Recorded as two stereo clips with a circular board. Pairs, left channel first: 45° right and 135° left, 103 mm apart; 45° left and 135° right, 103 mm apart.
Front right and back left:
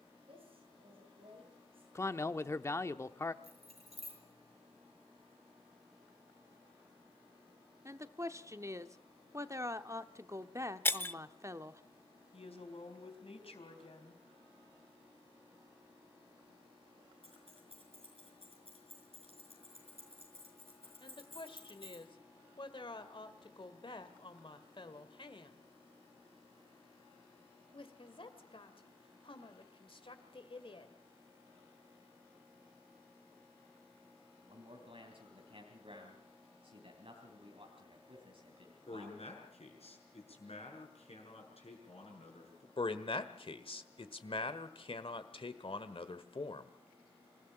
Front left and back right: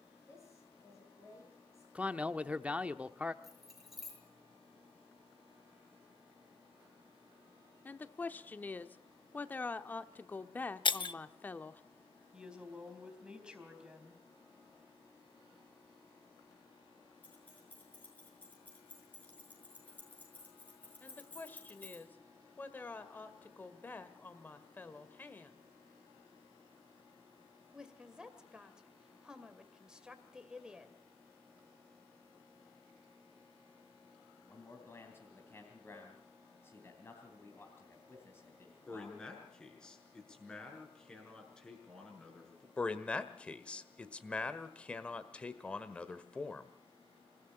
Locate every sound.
0.3 s a woman speaking: 110° left, 9.5 m
1.9 s a man speaking: 70° right, 0.7 m
3.4 s keys jangling: 140° left, 5.5 m
7.8 s a woman speaking: 105° left, 0.8 m
10.8 s breaking glass: 20° left, 0.6 m
12.3 s a woman speaking: 55° right, 4 m
17.2 s keys jangling: 120° left, 6 m
21.0 s a woman speaking: 25° right, 1.9 m
27.7 s a woman speaking: 55° right, 2 m
34.5 s a man speaking: 110° left, 3 m
38.9 s a man speaking: 35° right, 6 m
42.8 s a man speaking: 35° right, 1.4 m